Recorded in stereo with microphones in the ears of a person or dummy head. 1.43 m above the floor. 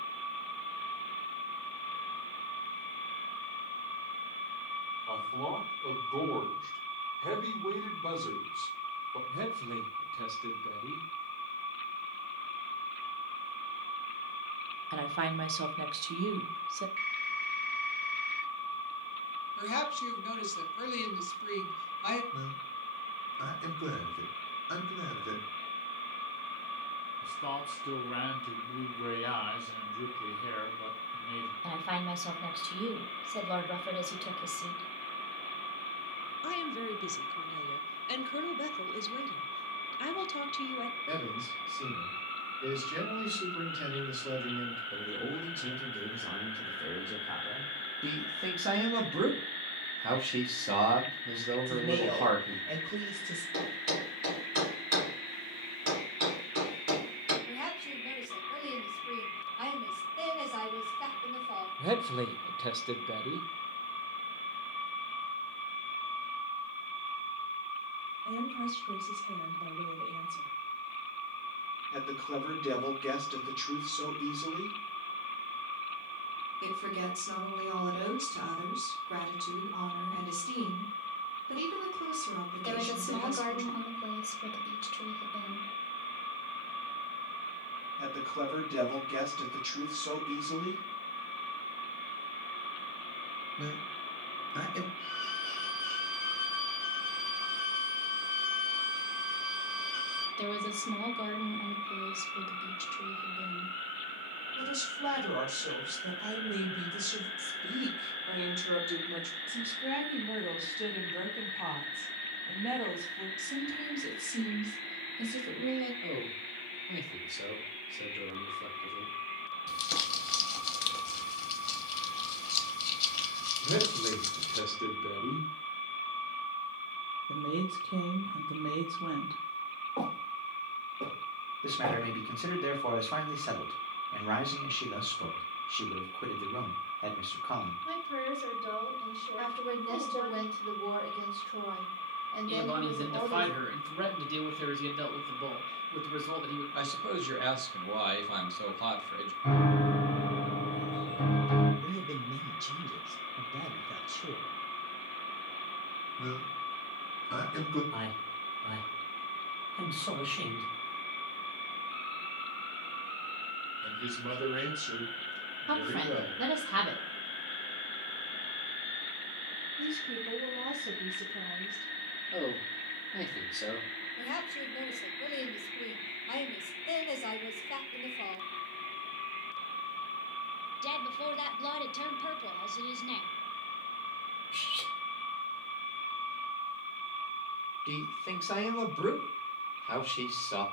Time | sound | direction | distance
5.1 | a man speaking | 20° right (ahead or behind) | 2 m
9.3 | a man speaking | 80° right | 1.5 m
14.9 | a woman speaking | 80° right | 0.6 m
17.0 | a phone ringing | 55° right (ahead or behind) | 2 m
19.6 | a woman speaking | 45° left (ahead or behind) | 1.0 m
22.3 | a man speaking | 75° right (ahead or behind) | 1.4 m
27.2 | a man speaking | 20° left (ahead or behind) | 0.5 m
31.6 | a woman speaking | 5° right (ahead or behind) | 1.2 m
36.4 | a woman speaking | 35° left (ahead or behind) | 0.5 m
41.1 | a man speaking | 45° right (ahead or behind) | 2.5 m
44.9 | a man speaking | 10° right (ahead or behind) | 1.6 m
48.0 | a man speaking | 20° right (ahead or behind) | 0.6 m
51.6 | a woman speaking | 20° right (ahead or behind) | 1.1 m
53.5 | a thud | 45° right (ahead or behind) | 1.9 m
57.5 | a woman speaking | 5° left (ahead or behind) | 1.7 m
61.8 | a man speaking | 25° right (ahead or behind) | 0.5 m
68.2 | a woman speaking | 20° right (ahead or behind) | 1.6 m
71.9 | a man speaking | 10° left (ahead or behind) | 2 m
76.6 | a woman speaking | 60° right (ahead or behind) | 1.6 m
82.6 | a woman speaking | 20° left (ahead or behind) | 0.8 m
88.0 | a man speaking | 25° right (ahead or behind) | 1.5 m
93.6 | a man speaking | 25° right (ahead or behind) | 0.9 m
95.0 | a violin | 30° right (ahead or behind) | 2.5 m
100.4 | a woman speaking | 10° left (ahead or behind) | 0.9 m
104.5 | a woman speaking | 60° right (ahead or behind) | 1.8 m
107.4 | a woman speaking | 55° right (ahead or behind) | 1.4 m
109.5 | a woman speaking | 10° right (ahead or behind) | 1.2 m
113.4 | a woman speaking | 60° right (ahead or behind) | 1.6 m
116.0 | a man speaking | 45° right (ahead or behind) | 1.8 m
119.7 | crumpling | 50° left (ahead or behind) | 0.9 m
123.6 | a man speaking | 35° right (ahead or behind) | 1.6 m
127.3 | a woman speaking | 70° right (ahead or behind) | 0.6 m
130.0 | footsteps | 25° right (ahead or behind) | 1.6 m
131.6 | a man speaking | 15° right (ahead or behind) | 1.1 m
137.8 | a woman speaking | 40° right (ahead or behind) | 2.5 m
139.4 | a woman speaking | 15° right (ahead or behind) | 2 m
142.5 | a man speaking | 45° right (ahead or behind) | 1.1 m
146.7 | a man speaking | 70° right (ahead or behind) | 0.8 m
149.4 | a piano | 25° left (ahead or behind) | 1.4 m
151.8 | a man speaking | 20° right (ahead or behind) | 0.6 m
156.2 | a man speaking | 5° left (ahead or behind) | 2 m
157.9 | a man speaking | 5° right (ahead or behind) | 1.7 m
163.8 | a man speaking | 35° right (ahead or behind) | 1.0 m
165.7 | a woman speaking | 65° right (ahead or behind) | 0.6 m
169.8 | a woman speaking | 50° right (ahead or behind) | 0.6 m
172.3 | a man speaking | 10° left (ahead or behind) | 2 m
174.2 | a woman speaking | 50° left (ahead or behind) | 0.7 m
180.8 | a woman speaking | 30° left (ahead or behind) | 0.6 m
184.5 | cutlery clinking | 10° left (ahead or behind) | 0.8 m
187.9 | a man speaking | 10° left (ahead or behind) | 1.0 m